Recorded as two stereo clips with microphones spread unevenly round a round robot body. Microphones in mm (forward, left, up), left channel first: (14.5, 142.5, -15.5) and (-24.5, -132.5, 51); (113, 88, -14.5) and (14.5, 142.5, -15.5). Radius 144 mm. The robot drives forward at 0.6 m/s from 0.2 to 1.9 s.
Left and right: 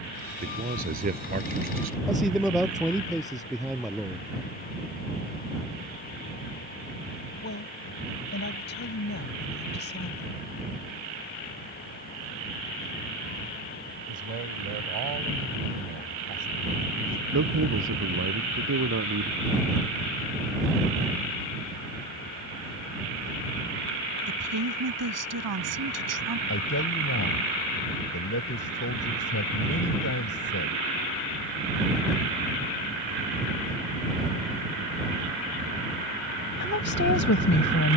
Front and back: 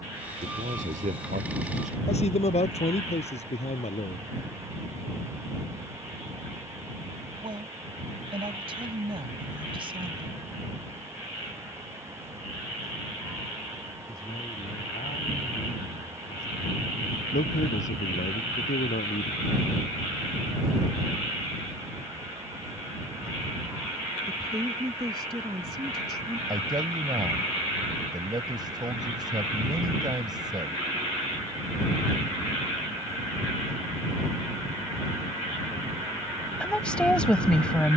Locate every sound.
0.4 s a man speaking: 160° right
2.1 s a man speaking: 10° right
7.4 s a woman speaking: 120° left
14.1 s a man speaking: 85° right
17.3 s a man speaking: 50° right
24.3 s a woman speaking: 135° right
26.5 s a man speaking: 110° left
36.6 s a woman speaking: 50° left